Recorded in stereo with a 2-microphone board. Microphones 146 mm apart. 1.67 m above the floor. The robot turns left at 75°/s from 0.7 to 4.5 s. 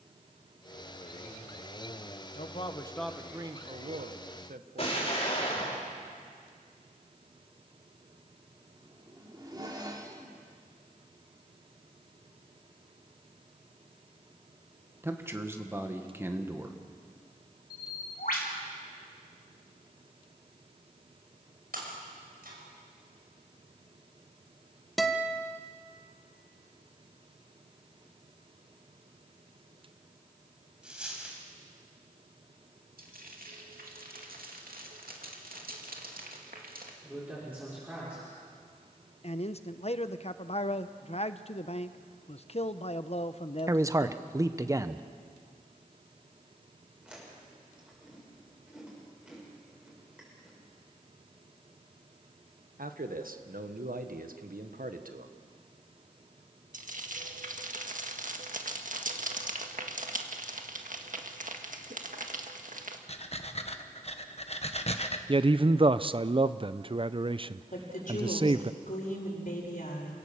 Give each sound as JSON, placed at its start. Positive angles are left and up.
{"t": 2.4, "sound": "a man speaking", "azimuth_deg": 55, "distance_m": 1.3}
{"t": 4.8, "sound": "an explosion", "side_deg": 45, "distance_m": 4.5}
{"t": 8.8, "sound": "a zipper", "side_deg": -25, "distance_m": 2.5}
{"t": 15.0, "sound": "a man speaking", "side_deg": -15, "distance_m": 1.9}
{"t": 17.7, "sound": "a bird", "side_deg": 85, "distance_m": 4.0}
{"t": 21.7, "sound": "breaking glass", "side_deg": -85, "distance_m": 5.5}
{"t": 25.0, "sound": "a guitar", "side_deg": 0, "distance_m": 1.4}
{"t": 30.8, "sound": "a dropped coin", "side_deg": -5, "distance_m": 4.0}
{"t": 33.0, "sound": "frying", "side_deg": -85, "distance_m": 2.5}
{"t": 37.0, "sound": "a man speaking", "side_deg": -10, "distance_m": 6.0}
{"t": 39.2, "sound": "a man speaking", "side_deg": 45, "distance_m": 0.8}
{"t": 43.7, "sound": "a man speaking", "side_deg": -20, "distance_m": 0.9}
{"t": 47.0, "sound": "chewing", "side_deg": -5, "distance_m": 6.0}
{"t": 52.8, "sound": "a man speaking", "side_deg": -75, "distance_m": 1.4}
{"t": 56.7, "sound": "frying", "side_deg": -65, "distance_m": 1.6}
{"t": 63.1, "sound": "breathing", "side_deg": 45, "distance_m": 1.1}
{"t": 65.3, "sound": "a man speaking", "side_deg": -35, "distance_m": 0.6}
{"t": 67.7, "sound": "a woman speaking", "side_deg": 65, "distance_m": 5.0}